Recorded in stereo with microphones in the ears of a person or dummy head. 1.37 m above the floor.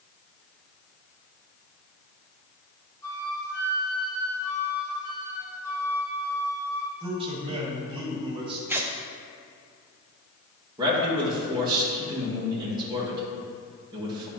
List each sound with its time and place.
3.0 s a flute: 15° left (ahead or behind), 2 m
7.0 s a man speaking: 35° right (ahead or behind), 2 m
8.7 s tearing paper: 5° right (ahead or behind), 0.5 m
10.8 s a man speaking: 30° right (ahead or behind), 1.7 m